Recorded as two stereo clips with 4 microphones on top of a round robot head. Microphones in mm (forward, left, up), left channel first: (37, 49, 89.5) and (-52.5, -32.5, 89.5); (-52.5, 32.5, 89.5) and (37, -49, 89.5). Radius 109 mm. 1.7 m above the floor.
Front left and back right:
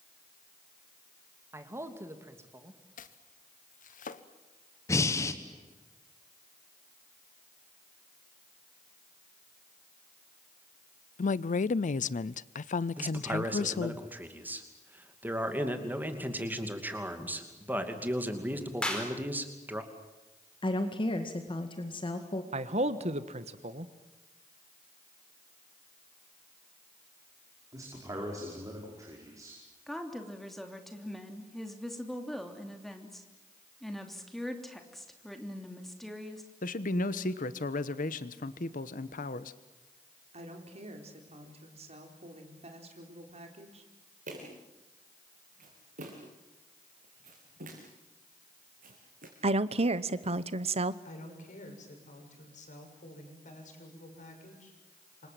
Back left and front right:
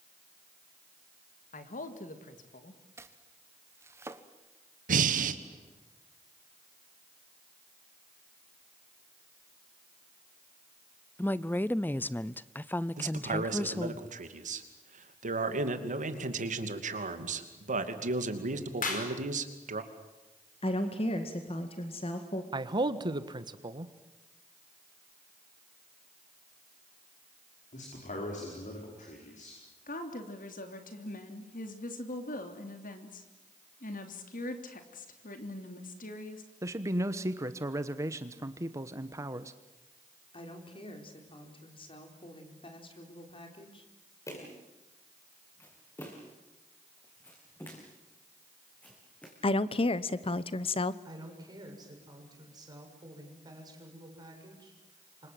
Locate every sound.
1.5 s a man speaking: 155° left, 2.5 m
3.0 s chopping: 30° left, 1.3 m
4.9 s breathing: 25° right, 1.1 m
11.2 s a woman speaking: 60° left, 0.6 m
13.0 s a man speaking: 60° right, 2.5 m
18.8 s a clap: 125° left, 5 m
20.6 s a woman speaking: 95° left, 2.0 m
22.5 s a man speaking: 100° right, 1.3 m
27.7 s a man speaking: 160° left, 5 m
29.9 s a woman speaking: 130° left, 3 m
36.6 s a man speaking: 25° left, 1.1 m
40.3 s a woman speaking: 175° right, 4 m
44.3 s footsteps: 155° right, 9.5 m; by 49.3 s 145° right, 5.5 m
49.4 s a woman speaking: 175° right, 0.9 m
51.0 s a woman speaking: 20° left, 7 m